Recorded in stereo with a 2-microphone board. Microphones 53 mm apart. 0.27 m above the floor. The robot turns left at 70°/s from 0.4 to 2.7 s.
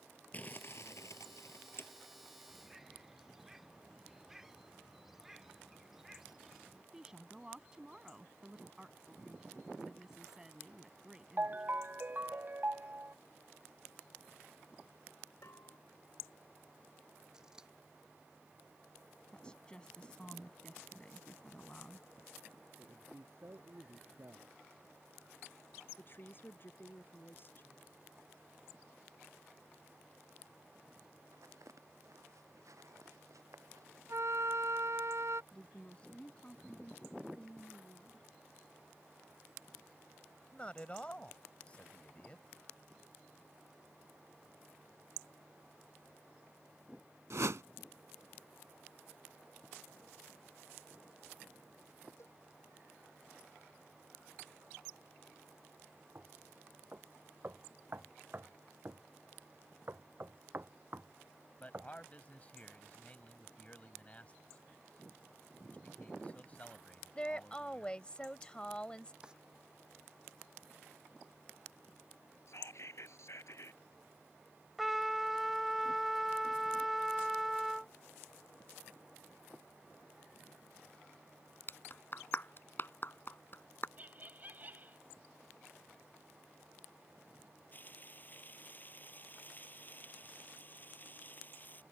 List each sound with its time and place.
0.3 s crumpling: 150° left; by 1.9 s 45° left
2.5 s a bird: 20° right (ahead or behind); by 6.8 s 5° right (ahead or behind)
6.9 s a woman speaking: 10° right (ahead or behind)
11.4 s a ringtone: 40° right (ahead or behind)
15.4 s a bell: 55° left (ahead or behind)
17.3 s scissors: 10° right (ahead or behind)
19.3 s a woman speaking: 15° left (ahead or behind)
22.8 s a man speaking: 55° right (ahead or behind)
26.0 s a woman speaking: 45° left (ahead or behind)
31.3 s footsteps: 85° right
34.1 s a flute: 65° right (ahead or behind)
35.5 s a woman speaking: 20° left (ahead or behind)
40.5 s a man speaking: 25° left (ahead or behind)
47.3 s a whoosh: 65° right (ahead or behind)
52.2 s a cowbell: 60° left (ahead or behind)
56.1 s knocking: 40° right (ahead or behind)
61.6 s a man speaking: 30° left (ahead or behind)
67.2 s a woman speaking: 20° left (ahead or behind)
69.2 s a drawer: 15° right (ahead or behind)
72.5 s whispering: 65° left (ahead or behind)
74.8 s a trumpet: 5° right (ahead or behind)
81.7 s a clap: 45° left (ahead or behind)
84.0 s laughter: 35° right (ahead or behind)
87.7 s frying: 35° left (ahead or behind)